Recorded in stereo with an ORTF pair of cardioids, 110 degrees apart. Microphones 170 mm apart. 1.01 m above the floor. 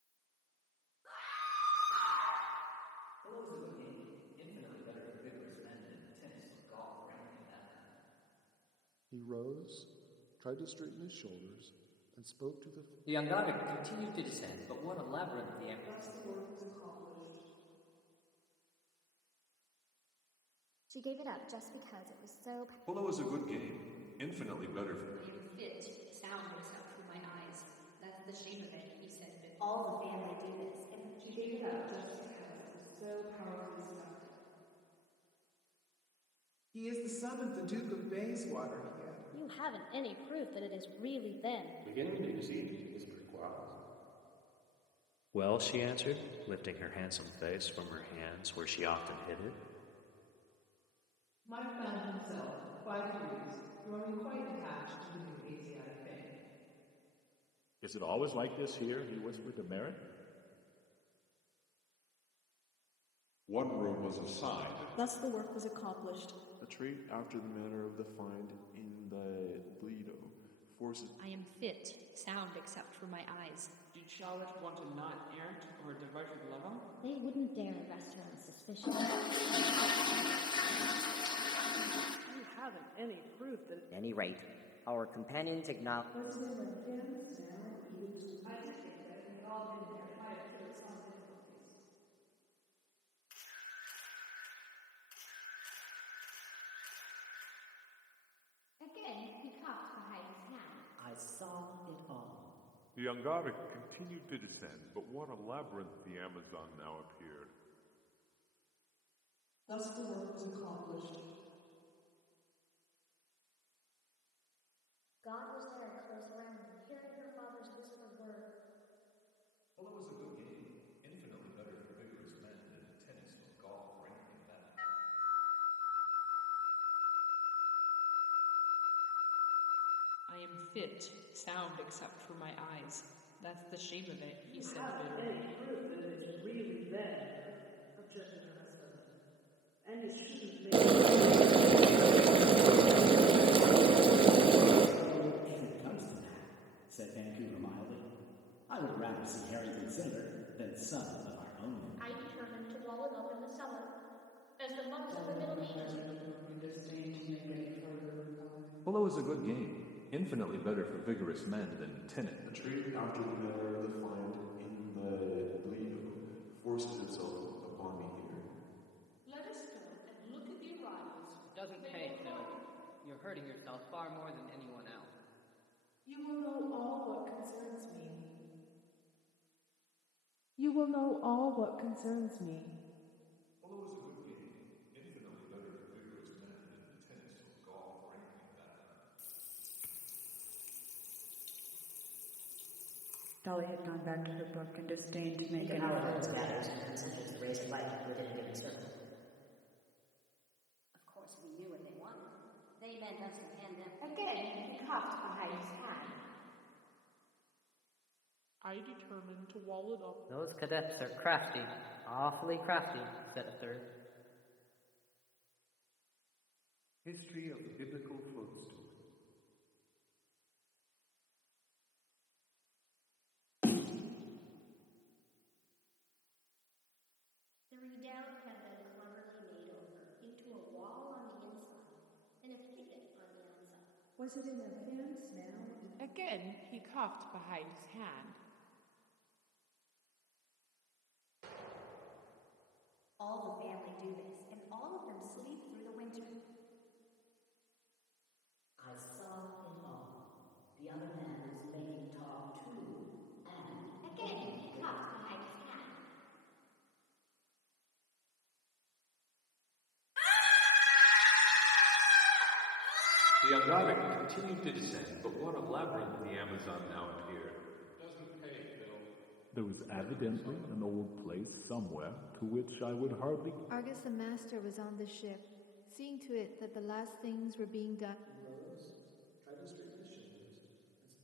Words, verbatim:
Well, it was infinitely better to vigorous men than tennis or golf or anything like that. He rose, tried to straighten his shoulders, and spoke to the... The Angara continued to descend, but what a labyrinth the Emperor... Thus the work was accomplished. She gave it up just because it was so... Polo is a good game. Infinitely better for... You fit sound yourself through my eyes. That's the shame of it, he said. But all the family do this, and she gave it up just because it was so powerfully seductive. He is the son of the Duke of Bayswater, he added. You haven't any proof that it is really them. Beginning to exceed his requirements. Well, she answered, lifting her handsome face from her hands where she often hid it. Mike found himself, by degrees, growing quite attached to the new Asiatic thing. Is it always like this here? He whispered to Merritt. One room was assigned. Thus the work was accomplished. A trait after the manner of the find in the Lido forces... I am fit, sound except for my eyes. Did Charlotte want a knight-errant or a devoted lover? They wouldn't dare arrest her on suspicion. You haven't any proof that... At any rate, our companions acknowledge... I just think that we've all been there might have killed some difficulties. Again, he coughed behind his hand. I saw it all. The Angara continued to descend, but what a labyrinth the Amazon now appeared. Thus the work was accomplished. God was there close around me, hearing her father's whispered word. Well, it was a good game. Infinitely better for vigorous men than tennis or golf or anything like that. I am fit, sound except for my eyes. That's the shame of it, he said bitterly. Any proof that it is really there, objected her husband. And it shouldn't make... said Vancouver mildly. I would rather see Harrington Cinder than some of our own. I determined to wall it up in the cellar, as the monks of the Middle Ages. Polo is a good game. Infinitely better for vigorous men than tennis. A trait after the manner of the find in the Lido forces itself upon me here. Let us go and look at the arrivals. It doesn't pay, no. You're hurting yourself far more than anyone else. You will know all what concerns me. You will know all what concerns me. Polo is a good game. Infinitely better for vigorous men than tennis or golf or anything like that. Dolly had gone back to her book and disdained to make any further matters such as raised light within a given circle. Of course, we knew what they wanted. They meant us to hand them again. He coughed behind his hand. I determined to wall it up. Those cadets are crafty, awfully crafty, said a third. History of the Biblical Floatstone. The redoubt had been cleverly made over into a wall on the inside and a picket on the outside. Was it in the thin smell? Again, he coughed behind his hand. All the family do this, and all of them sleep through the winter. I saw it all. The other man was making talk too, and again he coughed behind his hand. The Angara continued to descend, but what a labyrinth the Amazon now appeared. Doesn't pay, Phil. There was evidently an old place somewhere to which I would hardly... Argus the master was on the ship, seeing to it that the last things were being done.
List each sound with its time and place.
1.1 s a scream: straight ahead, 3 m; by 2.5 s 10° right, 3.5 m
3.2 s a man speaking: 55° left, 4 m
9.1 s a man speaking: 25° right, 0.6 m
13.1 s a man speaking: 25° left, 1.7 m
15.8 s a woman speaking: 10° right, 4 m
20.9 s a woman speaking: 20° right, 0.9 m
22.9 s a man speaking: 5° right, 1.7 m
25.1 s a woman speaking: 65° right, 2.5 m
29.6 s a woman speaking: 40° left, 2.5 m
31.2 s a woman speaking: 45° right, 3 m
36.7 s a woman speaking: straight ahead, 2.5 m
39.3 s a woman speaking: 30° left, 0.8 m
41.9 s a man speaking: 65° right, 2.0 m
45.3 s a man speaking: 65° left, 0.8 m
51.5 s a woman speaking: 10° left, 3 m
57.8 s a man speaking: 25° left, 0.7 m
63.5 s a man speaking: 45° left, 1.5 m
65.0 s a woman speaking: 35° left, 1.1 m
66.6 s a man speaking: 55° left, 0.8 m
71.2 s a woman speaking: 45° right, 0.8 m
73.9 s a woman speaking: 35° right, 1.2 m
77.0 s a woman speaking: 35° left, 0.7 m
78.8 s a toilet flushing: 25° left, 0.7 m
82.3 s a woman speaking: 15° right, 0.8 m
83.9 s a man speaking: 15° left, 0.5 m
86.1 s a woman speaking: 10° left, 2.5 m
88.4 s a woman speaking: 40° right, 3.5 m
93.3 s a camera shutter: 55° left, 3 m
98.8 s a woman speaking: 55° left, 1.2 m
101.0 s a man speaking: 45° right, 1.4 m
103.0 s a man speaking: 10° right, 0.7 m
109.7 s a woman speaking: 30° left, 5 m
115.2 s a woman speaking: 30° left, 4 m
119.8 s a man speaking: 60° left, 4.5 m
124.8 s a flute: 55° left, 0.6 m
130.3 s a woman speaking: 35° left, 1.1 m
134.5 s a woman speaking: 15° right, 2.5 m
140.7 s boiling: 30° right, 0.7 m
145.0 s a man speaking: 35° left, 1.4 m
152.0 s a woman speaking: 5° right, 4.5 m
155.1 s a woman speaking: 35° left, 3.5 m
158.9 s a man speaking: straight ahead, 0.7 m
162.4 s a man speaking: 65° left, 3 m
169.3 s a woman speaking: 35° left, 3.5 m
171.5 s a man speaking: 5° left, 1.4 m
176.1 s a woman speaking: 55° left, 3.5 m
180.6 s a woman speaking: 30° left, 0.5 m
183.6 s a man speaking: 45° right, 4 m
189.2 s a running tap: 45° left, 1.1 m
193.4 s a woman speaking: 15° right, 1.1 m
195.6 s a man speaking: 25° right, 3.5 m
200.9 s a woman speaking: 30° right, 1.8 m
204.0 s a woman speaking: 20° right, 2.5 m
208.6 s a woman speaking: 35° right, 0.8 m
210.3 s a man speaking: 10° left, 0.9 m
217.1 s a man speaking: 10° left, 1.6 m
223.6 s a snare drum: 10° left, 0.7 m
227.7 s a woman speaking: 55° right, 3 m
234.2 s a woman speaking: 60° right, 1.4 m
236.0 s a woman speaking: 50° right, 0.7 m
241.4 s an explosion: 65° right, 1.9 m
243.2 s a woman speaking: 70° left, 2 m
248.8 s a man speaking: 50° left, 4.5 m
254.0 s a woman speaking: 45° left, 3 m
260.2 s a scream: 50° left, 5 m
263.4 s a man speaking: 5° right, 2.5 m
267.9 s a man speaking: 30° left, 3 m
269.5 s a man speaking: 10° left, 0.5 m
273.7 s a woman speaking: 55° left, 0.6 m
278.2 s a man speaking: 65° right, 3 m